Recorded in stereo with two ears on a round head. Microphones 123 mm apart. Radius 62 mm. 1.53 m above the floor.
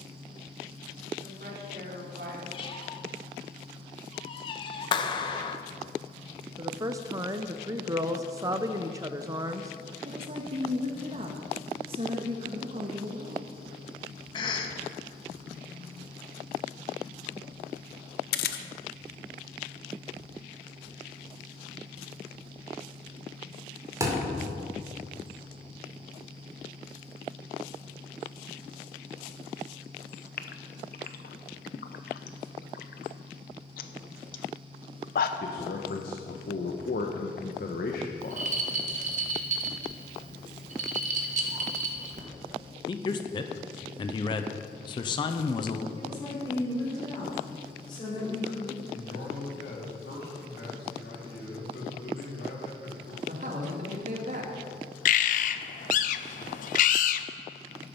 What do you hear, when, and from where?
1.2 s a woman speaking: 80° right, 4 m
2.5 s a squeak: 35° left (ahead or behind), 0.9 m
4.9 s a clap: 35° left (ahead or behind), 0.9 m
6.6 s a woman speaking: 25° right (ahead or behind), 0.6 m
10.1 s a woman speaking: 45° right (ahead or behind), 1.5 m
14.3 s a cough: 35° left (ahead or behind), 1.9 m
18.3 s a camera shutter: 80° left, 0.9 m
24.0 s a thud: 25° right (ahead or behind), 2.5 m
30.4 s a gasp: 75° left (ahead or behind), 0.9 m
35.4 s a man speaking: 70° left (ahead or behind), 1.2 m
38.2 s a rattle: 60° right (ahead or behind), 1.7 m
42.9 s a man speaking: 35° left (ahead or behind), 0.7 m
46.0 s a woman speaking: 35° left (ahead or behind), 5 m
48.9 s a man speaking: 85° left, 4 m
53.3 s a man speaking: 55° right (ahead or behind), 2.5 m
55.0 s a bird: 60° left (ahead or behind), 0.7 m